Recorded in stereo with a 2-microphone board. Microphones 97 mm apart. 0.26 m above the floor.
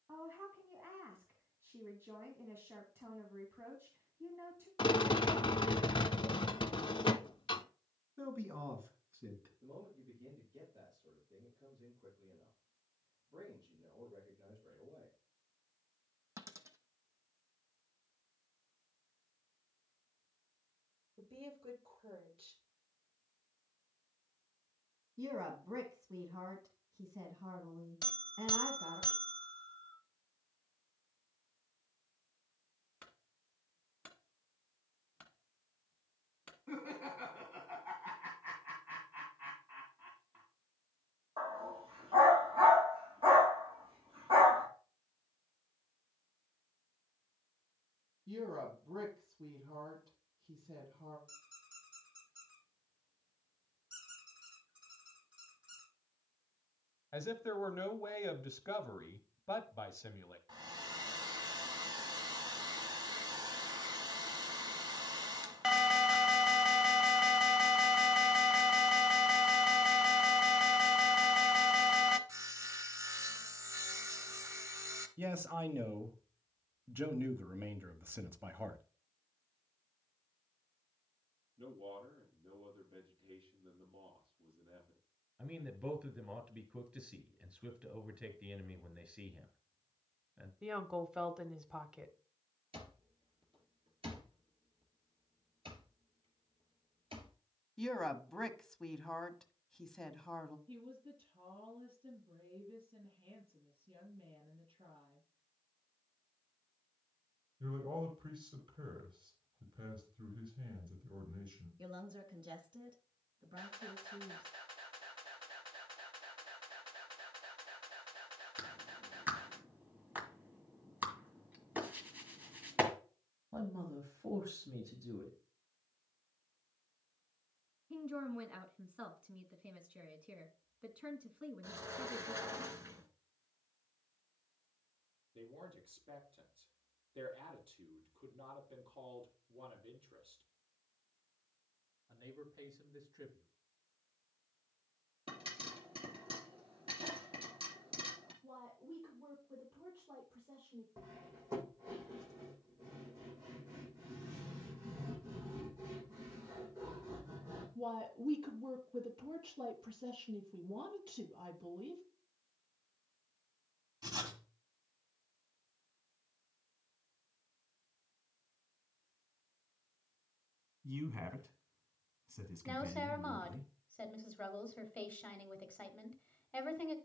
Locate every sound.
0.1 s a woman speaking: 25° right (ahead or behind), 2 m
4.8 s a rattle: 60° left (ahead or behind), 0.7 m
8.2 s a man speaking: 25° right (ahead or behind), 3 m
9.6 s a man speaking: 40° right (ahead or behind), 6 m
16.4 s a dropped coin: 30° right (ahead or behind), 0.9 m
21.2 s a woman speaking: 75° right (ahead or behind), 4 m
25.2 s a woman speaking: 40° right (ahead or behind), 1.6 m
28.0 s a buzzer: 45° left (ahead or behind), 2.0 m
33.0 s a clunk: 15° left (ahead or behind), 1.6 m
36.7 s laughter: 20° right (ahead or behind), 2.5 m
41.4 s a dog barking: 65° right (ahead or behind), 5 m
48.3 s a woman speaking: 50° right (ahead or behind), 4.5 m
51.3 s a squeak: 55° right (ahead or behind), 5 m
57.1 s a man speaking: 30° left (ahead or behind), 1.1 m
60.5 s a hair dryer: 50° right (ahead or behind), 1.3 m
65.6 s an alarm: 5° right (ahead or behind), 1.1 m
72.3 s sawing: 35° right (ahead or behind), 1.0 m
75.2 s a man speaking: 25° right (ahead or behind), 1.0 m
81.6 s a man speaking: 65° right (ahead or behind), 5.5 m
85.4 s a man speaking: 15° right (ahead or behind), 2 m
90.6 s a woman speaking: 10° right (ahead or behind), 0.9 m
92.7 s an alarm clock: 65° right (ahead or behind), 2.5 m
97.8 s a woman speaking: 5° left (ahead or behind), 1.3 m
100.7 s a woman speaking: 70° right (ahead or behind), 7 m
107.6 s a man speaking: 55° right (ahead or behind), 3.5 m
111.8 s a woman speaking: 60° right (ahead or behind), 2.5 m
113.6 s a camera shutter: 60° right (ahead or behind), 7.5 m
118.6 s a clap: 20° right (ahead or behind), 2.0 m
123.5 s a man speaking: 35° right (ahead or behind), 1.8 m
127.9 s a woman speaking: 15° right (ahead or behind), 2.5 m
131.6 s a sliding door: 30° right (ahead or behind), 1.2 m
135.3 s a man speaking: 75° right (ahead or behind), 3.5 m
142.1 s a man speaking: 45° right (ahead or behind), 2.5 m
145.3 s a pop: 70° right (ahead or behind), 3 m
148.4 s a woman speaking: 35° right (ahead or behind), 6 m
151.0 s cutlery clinking: 35° right (ahead or behind), 6.5 m
157.8 s a woman speaking: 60° right (ahead or behind), 6 m
164.0 s writing: 45° right (ahead or behind), 2 m
170.8 s a man speaking: 30° right (ahead or behind), 2 m
172.7 s a woman speaking: 15° left (ahead or behind), 1.5 m